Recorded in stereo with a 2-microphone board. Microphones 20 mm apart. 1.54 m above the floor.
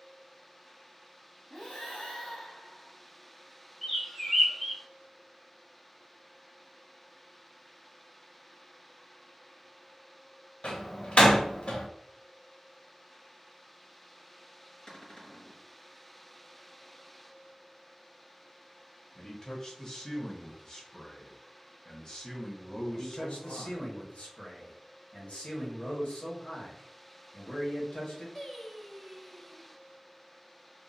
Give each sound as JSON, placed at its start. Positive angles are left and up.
{"t": 1.5, "sound": "breathing", "side_deg": 50, "distance_m": 1.1}
{"t": 3.8, "sound": "a bird", "side_deg": 10, "distance_m": 0.9}
{"t": 10.6, "sound": "a door slam", "side_deg": 55, "distance_m": 0.8}
{"t": 14.9, "sound": "a cupboard door", "side_deg": 45, "distance_m": 1.0}
{"t": 19.1, "sound": "a man speaking", "side_deg": 35, "distance_m": 1.1}
{"t": 22.9, "sound": "a man speaking", "side_deg": 80, "distance_m": 1.6}
{"t": 28.4, "sound": "singing", "side_deg": 30, "distance_m": 1.6}